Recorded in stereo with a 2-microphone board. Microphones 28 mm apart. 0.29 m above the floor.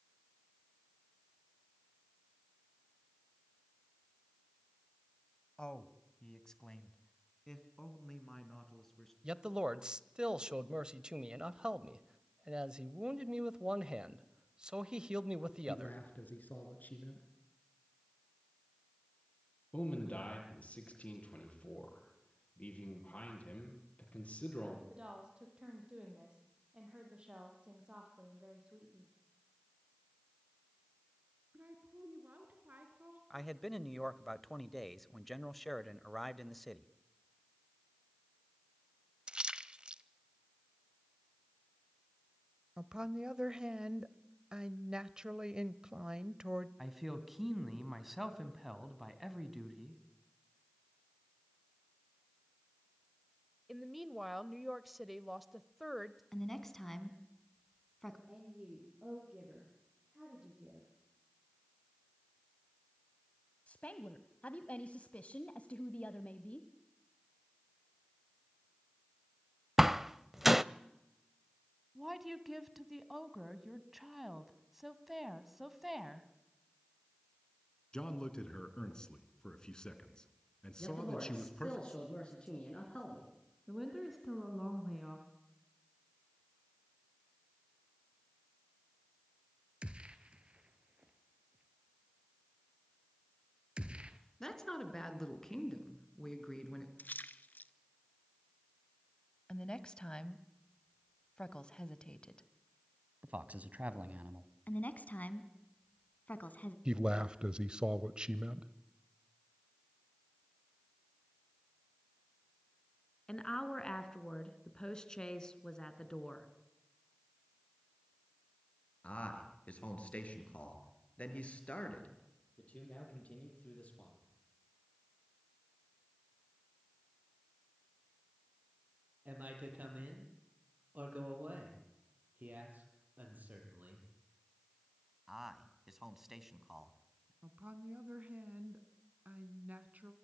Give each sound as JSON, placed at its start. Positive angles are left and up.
{"t": 5.6, "sound": "a man speaking", "side_deg": 30, "distance_m": 1.7}
{"t": 9.2, "sound": "a man speaking", "side_deg": -30, "distance_m": 1.2}
{"t": 15.7, "sound": "a man speaking", "side_deg": 70, "distance_m": 5.0}
{"t": 19.7, "sound": "a man speaking", "side_deg": 50, "distance_m": 6.5}
{"t": 24.9, "sound": "a woman speaking", "side_deg": -35, "distance_m": 8.5}
{"t": 31.5, "sound": "a woman speaking", "side_deg": -70, "distance_m": 4.0}
{"t": 33.3, "sound": "a man speaking", "side_deg": 5, "distance_m": 0.9}
{"t": 39.3, "sound": "a splash", "side_deg": -35, "distance_m": 1.0}
{"t": 42.8, "sound": "a woman speaking", "side_deg": -25, "distance_m": 1.1}
{"t": 46.8, "sound": "a man speaking", "side_deg": -5, "distance_m": 2.5}
{"t": 53.7, "sound": "a woman speaking", "side_deg": 0, "distance_m": 0.9}
{"t": 56.3, "sound": "a woman speaking", "side_deg": 10, "distance_m": 3.0}
{"t": 58.3, "sound": "a woman speaking", "side_deg": -25, "distance_m": 9.0}
{"t": 63.7, "sound": "a woman speaking", "side_deg": 50, "distance_m": 1.4}
{"t": 69.8, "sound": "a door slam", "side_deg": -10, "distance_m": 0.7}
{"t": 72.0, "sound": "a woman speaking", "side_deg": -5, "distance_m": 1.9}
{"t": 77.9, "sound": "a man speaking", "side_deg": 25, "distance_m": 3.5}
{"t": 80.8, "sound": "a man speaking", "side_deg": 30, "distance_m": 4.5}
{"t": 83.7, "sound": "a woman speaking", "side_deg": -5, "distance_m": 3.5}
{"t": 89.8, "sound": "a gunshot", "side_deg": -40, "distance_m": 1.9}
{"t": 94.4, "sound": "a woman speaking", "side_deg": 15, "distance_m": 4.5}
{"t": 97.0, "sound": "a splash", "side_deg": 90, "distance_m": 1.0}
{"t": 99.5, "sound": "a woman speaking", "side_deg": 30, "distance_m": 1.7}
{"t": 103.2, "sound": "a man speaking", "side_deg": -55, "distance_m": 2.0}
{"t": 104.7, "sound": "a woman speaking", "side_deg": 65, "distance_m": 2.5}
{"t": 106.8, "sound": "a man speaking", "side_deg": -30, "distance_m": 1.0}
{"t": 113.3, "sound": "a woman speaking", "side_deg": 25, "distance_m": 3.5}
{"t": 119.0, "sound": "a man speaking", "side_deg": 50, "distance_m": 6.0}
{"t": 122.6, "sound": "a man speaking", "side_deg": 45, "distance_m": 8.5}
{"t": 129.2, "sound": "a man speaking", "side_deg": -65, "distance_m": 7.5}
{"t": 135.3, "sound": "a man speaking", "side_deg": -10, "distance_m": 2.5}
{"t": 137.4, "sound": "a woman speaking", "side_deg": -60, "distance_m": 2.5}